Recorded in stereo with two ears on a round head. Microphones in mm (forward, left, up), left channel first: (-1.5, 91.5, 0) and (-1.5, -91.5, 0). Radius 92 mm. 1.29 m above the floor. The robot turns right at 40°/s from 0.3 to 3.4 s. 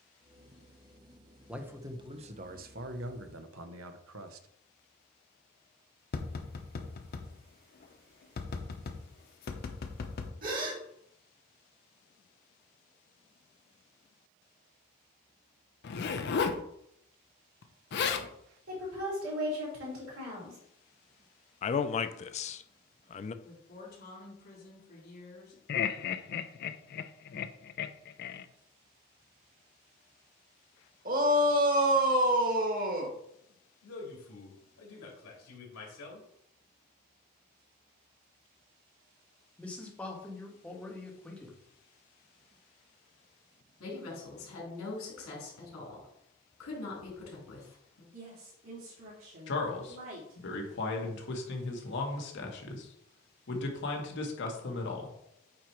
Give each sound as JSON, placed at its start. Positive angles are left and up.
{"t": 1.5, "sound": "a man speaking", "azimuth_deg": -175, "distance_m": 0.7}
{"t": 6.1, "sound": "tapping", "side_deg": 50, "distance_m": 0.9}
{"t": 10.4, "sound": "a gasp", "side_deg": -45, "distance_m": 1.6}
{"t": 15.8, "sound": "a zipper", "side_deg": 60, "distance_m": 0.7}
{"t": 18.7, "sound": "a woman speaking", "side_deg": -80, "distance_m": 4.0}
{"t": 21.6, "sound": "a man speaking", "side_deg": 35, "distance_m": 0.5}
{"t": 23.4, "sound": "a woman speaking", "side_deg": 55, "distance_m": 3.5}
{"t": 25.7, "sound": "laughter", "side_deg": 55, "distance_m": 0.6}
{"t": 31.1, "sound": "a shout", "side_deg": -45, "distance_m": 1.4}
{"t": 33.8, "sound": "a man speaking", "side_deg": 85, "distance_m": 2.5}
{"t": 39.6, "sound": "a man speaking", "side_deg": 5, "distance_m": 1.5}
{"t": 43.8, "sound": "a woman speaking", "side_deg": 85, "distance_m": 4.0}
{"t": 48.1, "sound": "a woman speaking", "side_deg": -75, "distance_m": 2.5}
{"t": 49.5, "sound": "a man speaking", "side_deg": 65, "distance_m": 1.6}